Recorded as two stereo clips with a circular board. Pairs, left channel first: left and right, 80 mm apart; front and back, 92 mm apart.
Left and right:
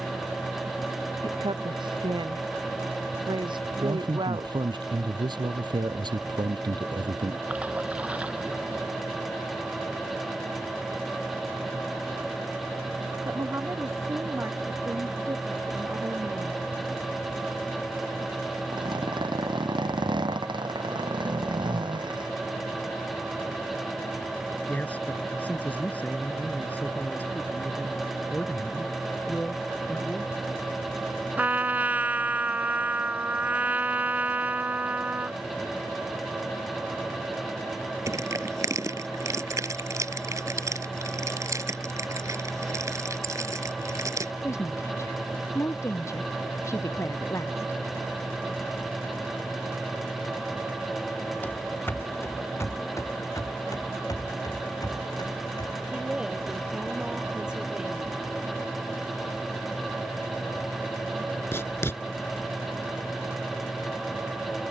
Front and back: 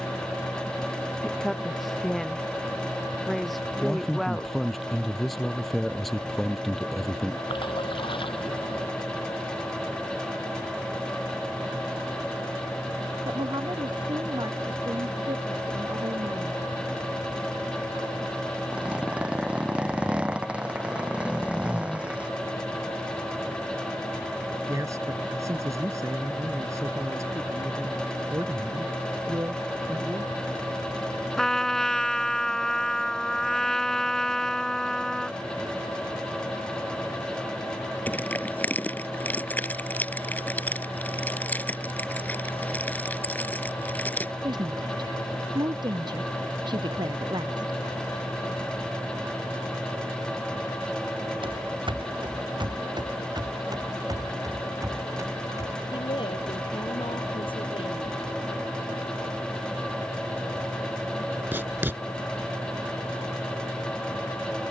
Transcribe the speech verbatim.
Tough skin. Don't well. plunge into this love affair as we plunge into everything. But Muhammad is too much the same purpose in other men. Yes, but since as you say, I'm only so far as people within ordinary, well, aren't you? No danger, she declared at last. He lived in Panama, Pennsylvania.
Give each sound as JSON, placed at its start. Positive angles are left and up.
{"t": 1.2, "sound": "a woman speaking", "azimuth_deg": -90}
{"t": 3.8, "sound": "a man speaking", "azimuth_deg": -90}
{"t": 7.5, "sound": "a splash", "azimuth_deg": -15}
{"t": 13.2, "sound": "a woman speaking", "azimuth_deg": -145}
{"t": 18.7, "sound": "a zipper", "azimuth_deg": -105}
{"t": 24.7, "sound": "a man speaking", "azimuth_deg": 145}
{"t": 31.4, "sound": "a trumpet", "azimuth_deg": -75}
{"t": 38.1, "sound": "crushing", "azimuth_deg": -65}
{"t": 44.4, "sound": "a woman speaking", "azimuth_deg": 140}
{"t": 51.4, "sound": "running footsteps", "azimuth_deg": 155}
{"t": 55.9, "sound": "a woman speaking", "azimuth_deg": -10}
{"t": 61.5, "sound": "writing", "azimuth_deg": 125}